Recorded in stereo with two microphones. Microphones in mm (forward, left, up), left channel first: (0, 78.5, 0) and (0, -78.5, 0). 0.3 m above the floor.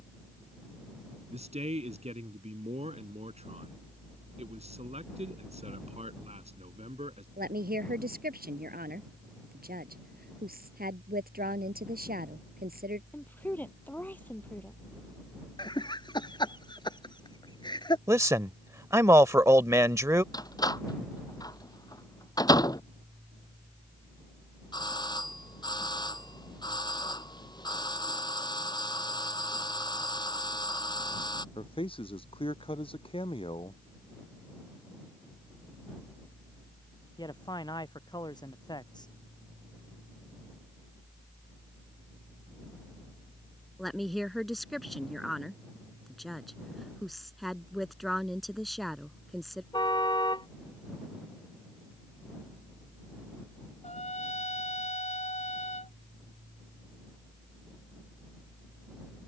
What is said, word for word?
This day is getting to be more and more trying. It was selected and set apart last November as... Let me hear her description, Your Honor. The judge, who had withdrawn into the shadow, considered... Imprudent, thrice imprudent. Listen, I'm all for old man Drew. Her face is as clear-cut as a cameo. He had a fine eye for colors and effects. Let me hear her description, Your Honor. The judge, who had withdrawn into the shadow, considered...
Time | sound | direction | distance
1.3 | a man speaking | 45° right (ahead or behind) | ?
7.4 | a woman speaking | 70° right (ahead or behind) | ?
13.1 | a woman speaking | 10° left (ahead or behind) | ?
15.6 | laughter | 30° left (ahead or behind) | ?
18.1 | a man speaking | 20° right (ahead or behind) | ?
20.3 | a door slam | 25° left (ahead or behind) | ?
24.7 | a doorbell | 25° left (ahead or behind) | ?
31.6 | a man speaking | 35° left (ahead or behind) | ?
37.2 | a man speaking | 25° left (ahead or behind) | ?
43.8 | a woman speaking | centre (ahead or behind) | ?
49.7 | a car horn | 30° left (ahead or behind) | ?
53.8 | a trumpet | 45° left (ahead or behind) | ?